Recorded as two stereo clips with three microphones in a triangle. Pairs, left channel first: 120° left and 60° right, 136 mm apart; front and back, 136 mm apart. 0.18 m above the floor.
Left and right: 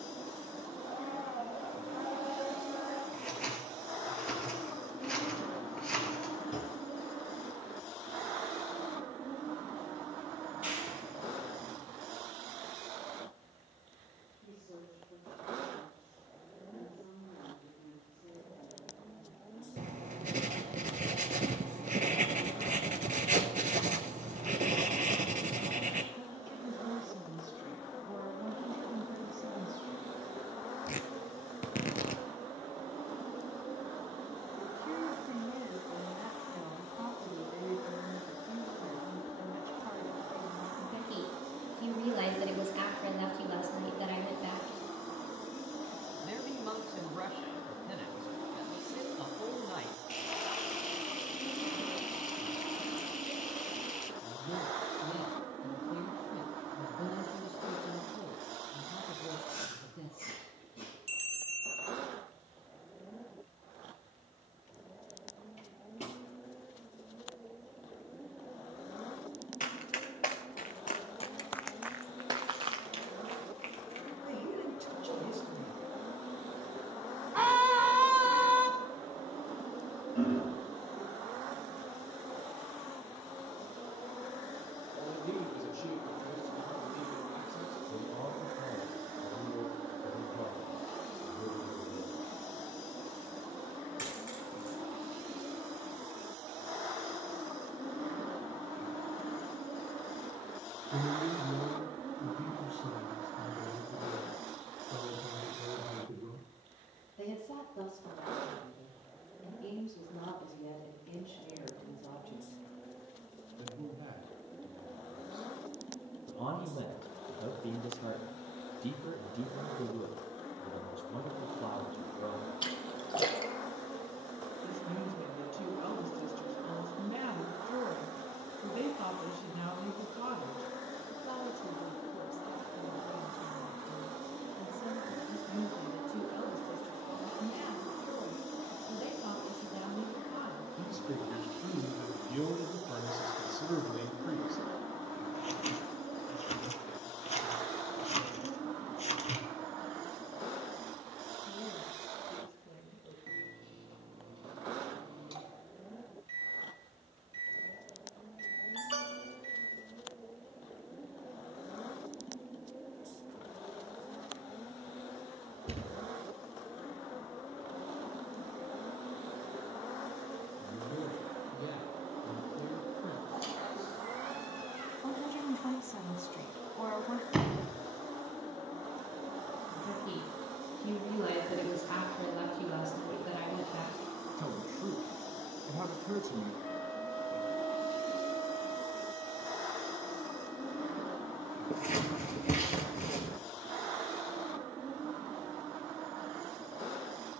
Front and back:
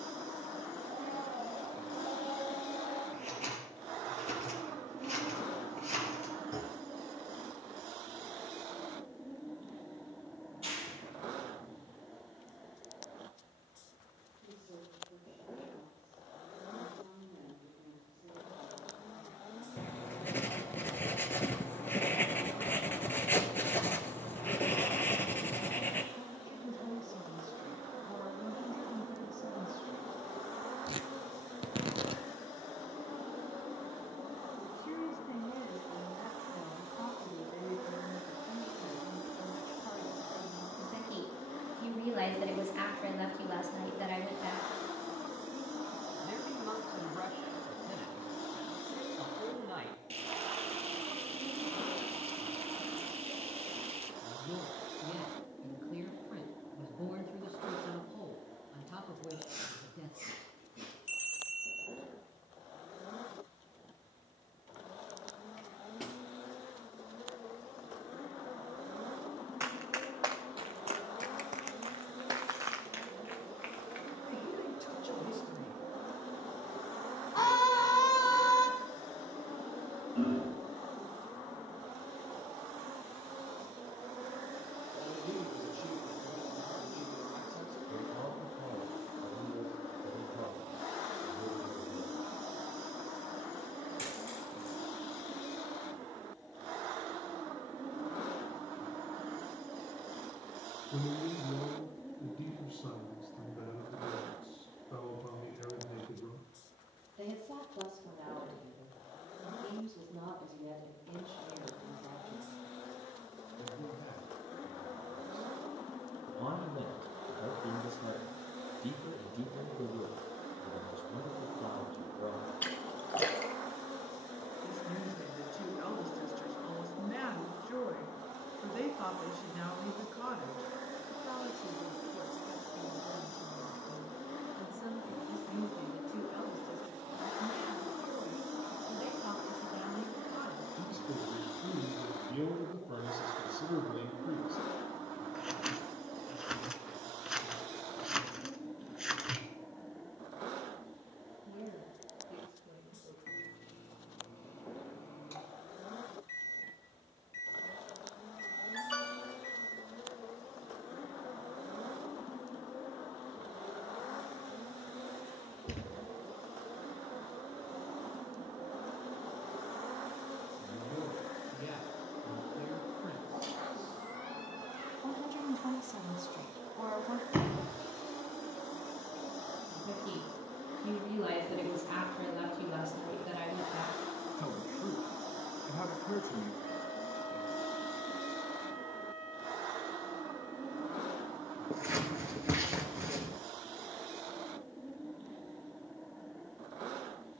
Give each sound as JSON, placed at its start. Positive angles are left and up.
{"t": 0.8, "sound": "a blender", "azimuth_deg": 160, "distance_m": 5.0}
{"t": 3.1, "sound": "scissors", "azimuth_deg": -160, "distance_m": 3.0}
{"t": 6.5, "sound": "a clunk", "azimuth_deg": 115, "distance_m": 1.3}
{"t": 10.5, "sound": "a clap", "azimuth_deg": -140, "distance_m": 4.0}
{"t": 14.4, "sound": "a woman speaking", "azimuth_deg": 150, "distance_m": 5.5}
{"t": 19.8, "sound": "writing", "azimuth_deg": -75, "distance_m": 0.8}
{"t": 26.2, "sound": "a woman speaking", "azimuth_deg": -120, "distance_m": 3.0}
{"t": 30.9, "sound": "tearing paper", "azimuth_deg": 130, "distance_m": 0.6}
{"t": 34.6, "sound": "a woman speaking", "azimuth_deg": -20, "distance_m": 1.6}
{"t": 40.8, "sound": "a woman speaking", "azimuth_deg": -105, "distance_m": 3.0}
{"t": 46.2, "sound": "a man speaking", "azimuth_deg": -130, "distance_m": 1.0}
{"t": 50.1, "sound": "frying", "azimuth_deg": 135, "distance_m": 0.7}
{"t": 54.2, "sound": "a man speaking", "azimuth_deg": 105, "distance_m": 2.5}
{"t": 59.3, "sound": "chewing", "azimuth_deg": 170, "distance_m": 4.0}
{"t": 61.1, "sound": "a bell", "azimuth_deg": -25, "distance_m": 0.9}
{"t": 65.6, "sound": "a microwave", "azimuth_deg": 90, "distance_m": 2.5}
{"t": 69.6, "sound": "running footsteps", "azimuth_deg": 110, "distance_m": 1.7}
{"t": 74.2, "sound": "a man speaking", "azimuth_deg": -70, "distance_m": 2.5}
{"t": 77.3, "sound": "a scream", "azimuth_deg": 0, "distance_m": 1.2}
{"t": 80.2, "sound": "hammering", "azimuth_deg": 140, "distance_m": 5.5}
{"t": 84.9, "sound": "a man speaking", "azimuth_deg": -170, "distance_m": 5.5}
{"t": 87.9, "sound": "a man speaking", "azimuth_deg": 150, "distance_m": 6.5}
{"t": 94.0, "sound": "a dropped coin", "azimuth_deg": 135, "distance_m": 5.0}
{"t": 100.9, "sound": "a man speaking", "azimuth_deg": -70, "distance_m": 1.9}
{"t": 107.2, "sound": "a woman speaking", "azimuth_deg": 145, "distance_m": 4.5}
{"t": 113.6, "sound": "a man speaking", "azimuth_deg": -35, "distance_m": 1.3}
{"t": 116.3, "sound": "a man speaking", "azimuth_deg": 150, "distance_m": 3.0}
{"t": 122.6, "sound": "a splash", "azimuth_deg": 75, "distance_m": 1.2}
{"t": 124.6, "sound": "a woman speaking", "azimuth_deg": -90, "distance_m": 1.9}
{"t": 131.1, "sound": "a woman speaking", "azimuth_deg": 125, "distance_m": 1.5}
{"t": 135.3, "sound": "a woman speaking", "azimuth_deg": 160, "distance_m": 3.5}
{"t": 140.8, "sound": "a man speaking", "azimuth_deg": -150, "distance_m": 2.5}
{"t": 145.3, "sound": "scissors", "azimuth_deg": 95, "distance_m": 0.7}
{"t": 151.4, "sound": "a woman speaking", "azimuth_deg": 155, "distance_m": 5.0}
{"t": 153.3, "sound": "a microwave", "azimuth_deg": -55, "distance_m": 1.5}
{"t": 158.7, "sound": "an alarm", "azimuth_deg": -80, "distance_m": 1.2}
{"t": 165.7, "sound": "a thud", "azimuth_deg": -25, "distance_m": 1.1}
{"t": 170.6, "sound": "a man speaking", "azimuth_deg": 70, "distance_m": 1.8}
{"t": 173.3, "sound": "a squeak", "azimuth_deg": 165, "distance_m": 3.5}
{"t": 175.0, "sound": "a woman speaking", "azimuth_deg": 165, "distance_m": 1.1}
{"t": 177.3, "sound": "a door slam", "azimuth_deg": -140, "distance_m": 0.9}
{"t": 179.7, "sound": "a woman speaking", "azimuth_deg": 165, "distance_m": 2.0}
{"t": 184.4, "sound": "a man speaking", "azimuth_deg": -40, "distance_m": 1.0}
{"t": 186.6, "sound": "a flute", "azimuth_deg": 45, "distance_m": 2.5}
{"t": 191.7, "sound": "scissors", "azimuth_deg": 110, "distance_m": 1.8}